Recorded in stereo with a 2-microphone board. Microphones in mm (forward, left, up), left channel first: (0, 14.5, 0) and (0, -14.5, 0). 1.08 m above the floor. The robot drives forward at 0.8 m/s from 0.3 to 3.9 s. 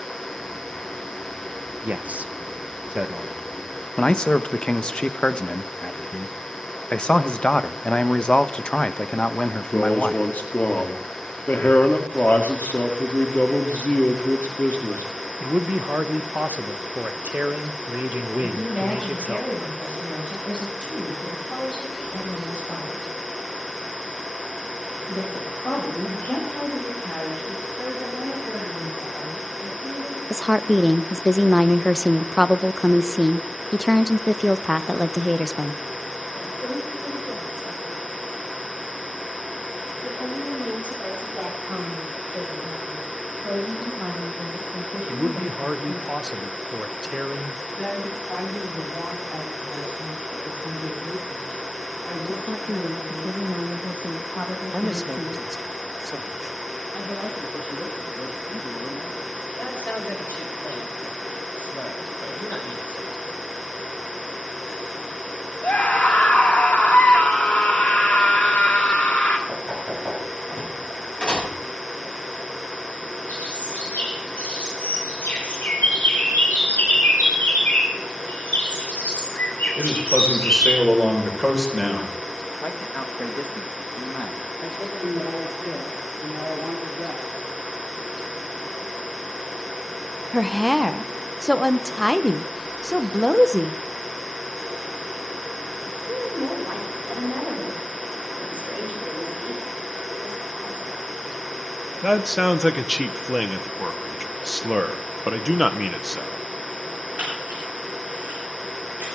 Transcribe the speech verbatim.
Yes, certainly. When I served the king's chief herdsman, added he, I saw his daughter, and I am resolved to try if I cannot win her for my wife. Once gone, the heron applies itself with redoubled zeal to its business. It would be hardly possible for a tearing, raging wind to make it go. His heart beating, his busy mind rehearsing the probable coming scene, he turned into the field path that led to Haytersbank. It would be hardly possible for a tearing, Ernest noticed so much. That sounds like a cheap thing. Right, but you're not used to it. It is pleasant to sail along the coast now. Quite an outward distance between mine. Especially the whole ship, and now I want to go. Her hair, so untidy, so blowsy. More like another one. That sounds like a cheap fling at the poor creature, slur, but I do not mean it so.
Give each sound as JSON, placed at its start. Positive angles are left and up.
{"t": 1.8, "sound": "a man speaking", "side_deg": -55, "distance_m": 0.7}
{"t": 4.0, "sound": "a man speaking", "side_deg": 30, "distance_m": 0.8}
{"t": 9.5, "sound": "a man speaking", "side_deg": 75, "distance_m": 2.5}
{"t": 15.4, "sound": "a man speaking", "side_deg": -55, "distance_m": 1.0}
{"t": 18.4, "sound": "a woman speaking", "side_deg": 30, "distance_m": 5.5}
{"t": 25.1, "sound": "a woman speaking", "side_deg": 75, "distance_m": 5.0}
{"t": 27.8, "sound": "a woman speaking", "side_deg": -65, "distance_m": 6.5}
{"t": 30.3, "sound": "a woman speaking", "side_deg": 15, "distance_m": 0.6}
{"t": 36.3, "sound": "a woman speaking", "side_deg": 25, "distance_m": 7.0}
{"t": 40.0, "sound": "a woman speaking", "side_deg": 35, "distance_m": 8.0}
{"t": 41.6, "sound": "a woman speaking", "side_deg": -65, "distance_m": 5.0}
{"t": 45.1, "sound": "a man speaking", "side_deg": -30, "distance_m": 1.0}
{"t": 47.8, "sound": "a woman speaking", "side_deg": 40, "distance_m": 7.0}
{"t": 52.3, "sound": "a woman speaking", "side_deg": 70, "distance_m": 1.3}
{"t": 54.7, "sound": "a man speaking", "side_deg": 15, "distance_m": 1.1}
{"t": 56.9, "sound": "a man speaking", "side_deg": 55, "distance_m": 1.8}
{"t": 59.6, "sound": "a man speaking", "side_deg": 80, "distance_m": 5.5}
{"t": 65.6, "sound": "a scream", "side_deg": 60, "distance_m": 2.5}
{"t": 69.5, "sound": "knocking", "side_deg": 35, "distance_m": 6.5}
{"t": 73.3, "sound": "a bird", "side_deg": 85, "distance_m": 8.5}
{"t": 79.8, "sound": "a man speaking", "side_deg": -15, "distance_m": 4.5}
{"t": 82.6, "sound": "a man speaking", "side_deg": 70, "distance_m": 1.4}
{"t": 84.6, "sound": "a man speaking", "side_deg": -70, "distance_m": 3.0}
{"t": 90.3, "sound": "a woman speaking", "side_deg": 5, "distance_m": 0.8}
{"t": 95.8, "sound": "a woman speaking", "side_deg": -65, "distance_m": 5.5}
{"t": 102.0, "sound": "a man speaking", "side_deg": -25, "distance_m": 0.8}
{"t": 107.2, "sound": "a camera shutter", "side_deg": -75, "distance_m": 9.0}